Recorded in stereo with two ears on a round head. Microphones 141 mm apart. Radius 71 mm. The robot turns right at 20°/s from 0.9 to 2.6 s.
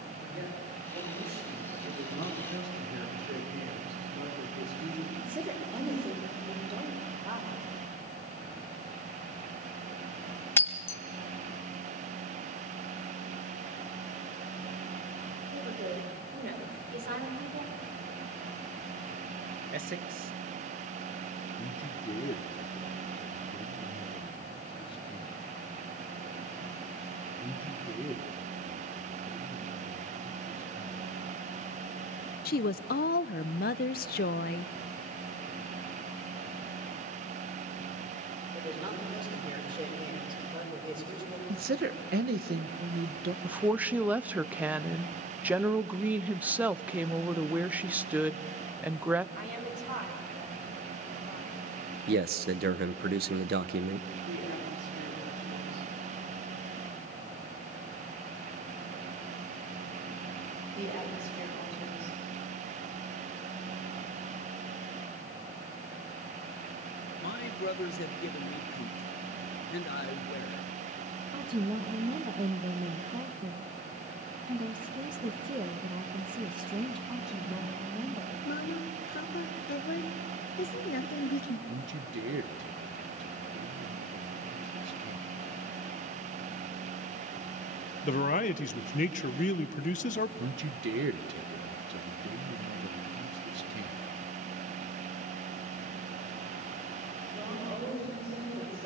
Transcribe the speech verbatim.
Not custom here to shake hands, neither is easy. Consider anything you've done in the past. Neighborhood, you know, the asylum people. Essex. She was all her mother's joy. It is not custom here to shake hands, but with its usual... Consider anything only before she left her cannon, General Greene himself came over to where she stood and grabbed... I am its high. Yes, said Durham, producing the document. The atmosphere alters. My brothers have given me pink, and I wear it. I do not remember anything named Harker, and I scarcely feel that I can see a strange object that I remember. Mama, Papa, Edward, is there nothing we can... Don't you dare take it to the king. The varieties which nature really produces are... Don't you dare to take it off till the day your mother leaves this camp.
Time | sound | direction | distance
0.2 | a man speaking | 70° right (ahead or behind) | 8.5 m
1.8 | a man speaking | 75° right (ahead or behind) | 4.5 m
5.2 | a woman speaking | 35° right (ahead or behind) | 5.5 m
10.6 | breaking glass | 15° left (ahead or behind) | 1.5 m
15.5 | a woman speaking | 65° right (ahead or behind) | 6 m
19.7 | a man speaking | 55° right (ahead or behind) | 1.3 m
21.6 | a man speaking | 35° left (ahead or behind) | 1.5 m
27.4 | a man speaking | 15° right (ahead or behind) | 1.4 m
32.5 | a woman speaking | 65° left (ahead or behind) | 0.7 m
38.5 | a man speaking | 30° right (ahead or behind) | 7 m
41.5 | a woman speaking | 60° right (ahead or behind) | 1.2 m
43.4 | a woman speaking | 10° right (ahead or behind) | 0.7 m
49.4 | a woman speaking | 55° right (ahead or behind) | 7 m
52.1 | a man speaking | 65° right (ahead or behind) | 0.7 m
54.3 | a woman speaking | 75° right (ahead or behind) | 4.5 m
60.8 | a woman speaking | 75° right (ahead or behind) | 9 m
67.2 | a man speaking | 70° left (ahead or behind) | 1.0 m
71.3 | a woman speaking | 30° right (ahead or behind) | 1.3 m
77.1 | a woman speaking | 5° right (ahead or behind) | 3.5 m
78.5 | a woman speaking | 65° left (ahead or behind) | 1.5 m
81.7 | a man speaking | 85° right | 1.1 m
88.0 | a man speaking | 50° left (ahead or behind) | 0.9 m
90.4 | a man speaking | 80° right | 1.1 m
97.3 | a woman speaking | 40° right (ahead or behind) | 7.5 m